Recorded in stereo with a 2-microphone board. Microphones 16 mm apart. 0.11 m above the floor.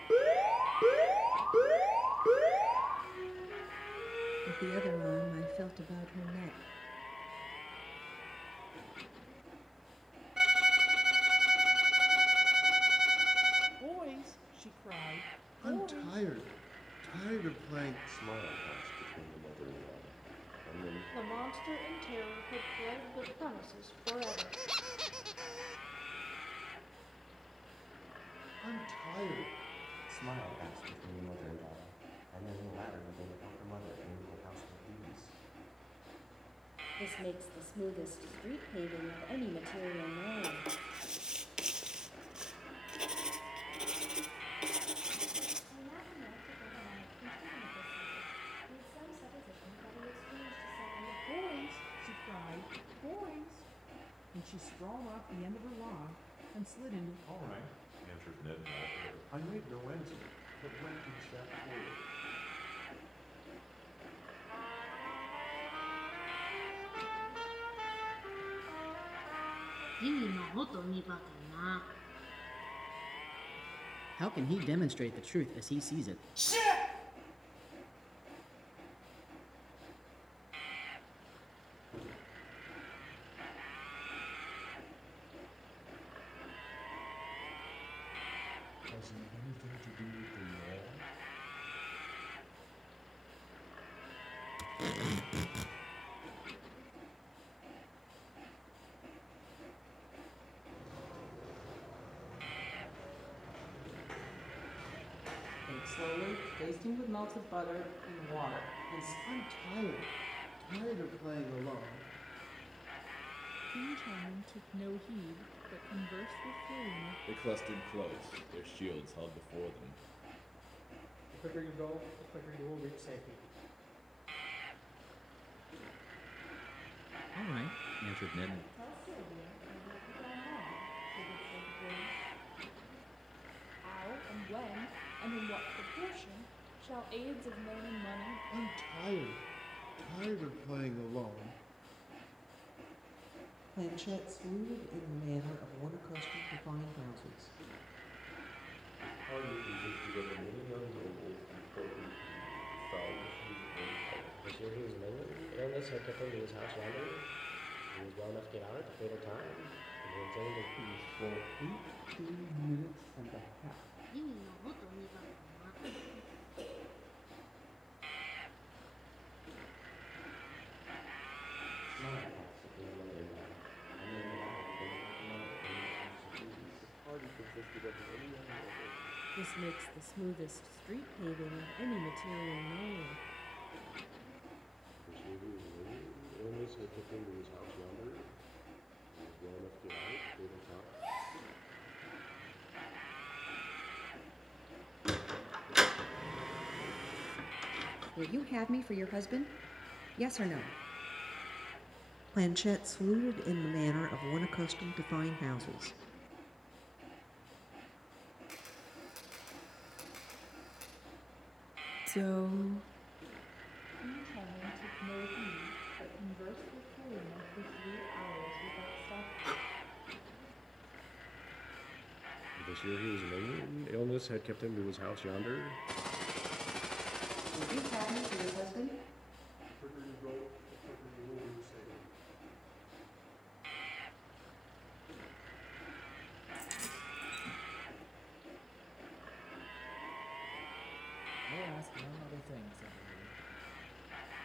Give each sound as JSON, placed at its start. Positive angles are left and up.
{"t": 0.1, "sound": "an alarm", "side_deg": -65, "distance_m": 4.0}
{"t": 3.0, "sound": "a flute", "side_deg": 50, "distance_m": 9.5}
{"t": 4.5, "sound": "a woman speaking", "side_deg": -45, "distance_m": 2.0}
{"t": 10.4, "sound": "a violin", "side_deg": -35, "distance_m": 0.6}
{"t": 13.8, "sound": "a woman speaking", "side_deg": -45, "distance_m": 2.5}
{"t": 15.6, "sound": "a man speaking", "side_deg": 0, "distance_m": 2.0}
{"t": 18.1, "sound": "a man speaking", "side_deg": 40, "distance_m": 5.5}
{"t": 21.1, "sound": "a woman speaking", "side_deg": 70, "distance_m": 3.5}
{"t": 24.1, "sound": "a squeak", "side_deg": -45, "distance_m": 0.5}
{"t": 28.6, "sound": "a man speaking", "side_deg": 25, "distance_m": 6.0}
{"t": 30.1, "sound": "a man speaking", "side_deg": -50, "distance_m": 8.0}
{"t": 37.0, "sound": "a woman speaking", "side_deg": 60, "distance_m": 3.5}
{"t": 40.4, "sound": "writing", "side_deg": -50, "distance_m": 1.2}
{"t": 45.7, "sound": "a woman speaking", "side_deg": -20, "distance_m": 5.5}
{"t": 51.3, "sound": "a woman speaking", "side_deg": -50, "distance_m": 1.7}
{"t": 57.3, "sound": "a man speaking", "side_deg": 25, "distance_m": 6.5}
{"t": 59.3, "sound": "a man speaking", "side_deg": -30, "distance_m": 5.0}
{"t": 64.5, "sound": "a trumpet", "side_deg": -70, "distance_m": 4.5}
{"t": 70.0, "sound": "a woman speaking", "side_deg": 10, "distance_m": 1.6}
{"t": 74.2, "sound": "a man speaking", "side_deg": -30, "distance_m": 1.3}
{"t": 76.4, "sound": "a shout", "side_deg": 30, "distance_m": 5.5}
{"t": 81.9, "sound": "a gunshot", "side_deg": -75, "distance_m": 4.5}
{"t": 88.9, "sound": "a man speaking", "side_deg": 10, "distance_m": 2.5}
{"t": 94.6, "sound": "tape being pulled", "side_deg": -5, "distance_m": 1.3}
{"t": 100.7, "sound": "footsteps", "side_deg": 35, "distance_m": 7.5}
{"t": 105.7, "sound": "a woman speaking", "side_deg": 55, "distance_m": 6.5}
{"t": 109.2, "sound": "a man speaking", "side_deg": 50, "distance_m": 4.0}
{"t": 113.7, "sound": "a woman speaking", "side_deg": -15, "distance_m": 1.4}
{"t": 117.3, "sound": "a man speaking", "side_deg": 5, "distance_m": 2.5}
{"t": 121.3, "sound": "a man speaking", "side_deg": 30, "distance_m": 6.0}
{"t": 127.3, "sound": "a man speaking", "side_deg": 0, "distance_m": 1.1}
{"t": 128.7, "sound": "a woman speaking", "side_deg": 70, "distance_m": 6.5}
{"t": 133.8, "sound": "a woman speaking", "side_deg": 10, "distance_m": 3.0}
{"t": 138.5, "sound": "a man speaking", "side_deg": 55, "distance_m": 2.0}
{"t": 143.7, "sound": "a woman speaking", "side_deg": -15, "distance_m": 3.5}
{"t": 149.0, "sound": "a man speaking", "side_deg": 80, "distance_m": 7.5}
{"t": 154.3, "sound": "a man speaking", "side_deg": 55, "distance_m": 3.5}
{"t": 160.8, "sound": "a man speaking", "side_deg": -15, "distance_m": 3.5}
{"t": 164.1, "sound": "a woman speaking", "side_deg": 30, "distance_m": 1.6}
{"t": 165.8, "sound": "a cough", "side_deg": -15, "distance_m": 3.0}
{"t": 171.8, "sound": "a man speaking", "side_deg": 25, "distance_m": 8.5}
{"t": 176.8, "sound": "a man speaking", "side_deg": -50, "distance_m": 4.5}
{"t": 179.4, "sound": "a woman speaking", "side_deg": 20, "distance_m": 1.2}
{"t": 185.0, "sound": "a man speaking", "side_deg": 50, "distance_m": 3.0}
{"t": 190.9, "sound": "a gasp", "side_deg": -20, "distance_m": 10.0}
{"t": 195.1, "sound": "a sliding door", "side_deg": -25, "distance_m": 0.6}
{"t": 198.2, "sound": "a woman speaking", "side_deg": -30, "distance_m": 1.7}
{"t": 202.3, "sound": "a woman speaking", "side_deg": 15, "distance_m": 1.2}
{"t": 208.5, "sound": "a camera shutter", "side_deg": -20, "distance_m": 6.5}
{"t": 212.1, "sound": "a woman speaking", "side_deg": -15, "distance_m": 1.3}
{"t": 214.0, "sound": "a woman speaking", "side_deg": 70, "distance_m": 7.0}
{"t": 219.4, "sound": "breathing", "side_deg": 0, "distance_m": 1.8}
{"t": 222.6, "sound": "a man speaking", "side_deg": -20, "distance_m": 1.3}
{"t": 225.9, "sound": "typing on a keyboard", "side_deg": 45, "distance_m": 5.0}
{"t": 227.5, "sound": "a woman speaking", "side_deg": 75, "distance_m": 8.5}
{"t": 229.7, "sound": "a man speaking", "side_deg": -20, "distance_m": 8.0}
{"t": 236.6, "sound": "keys jangling", "side_deg": -25, "distance_m": 4.5}
{"t": 241.5, "sound": "a man speaking", "side_deg": -5, "distance_m": 2.5}